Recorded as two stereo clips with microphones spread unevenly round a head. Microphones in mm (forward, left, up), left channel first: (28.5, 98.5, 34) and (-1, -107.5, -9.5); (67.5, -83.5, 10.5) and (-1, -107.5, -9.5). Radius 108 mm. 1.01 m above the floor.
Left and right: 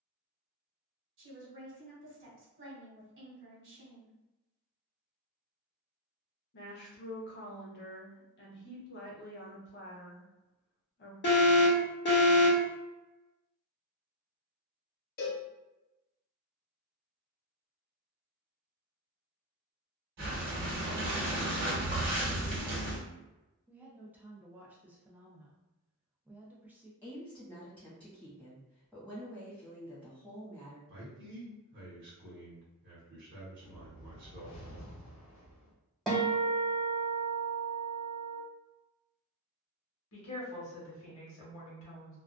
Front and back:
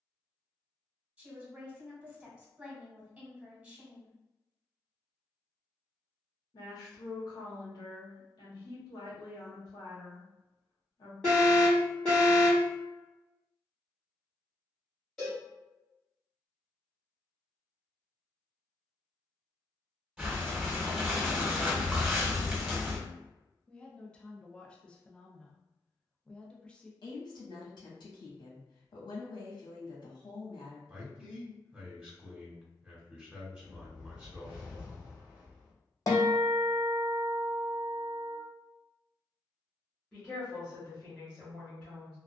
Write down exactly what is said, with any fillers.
She was racing up the steps, flaming with anger and shame. Mash through a colander and heap lightly on a platter. We had no time to watch this phenomena. We had to proceed. Ames did not attempt to keep him, but went away feeling that the whole matter... Mikey? I exclaimed, after satisfying myself. Be careful, said the Phoenix in warning tones.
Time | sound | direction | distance
1.2 | a woman speaking | 95° right | 1.4 m
6.5 | a woman speaking | 50° left | 0.8 m
11.2 | an alarm | 115° left | 1.1 m
15.2 | a cowbell | 90° left | 1.1 m
20.2 | breathing | 90° right | 1.4 m
23.7 | a woman speaking | 75° right | 0.6 m
27.0 | a woman speaking | straight ahead | 1.2 m
30.9 | a man speaking | 100° right | 1.4 m
33.6 | a whoosh | 90° left | 0.8 m
36.1 | a guitar | straight ahead | 1.1 m
40.1 | a woman speaking | 110° left | 1.2 m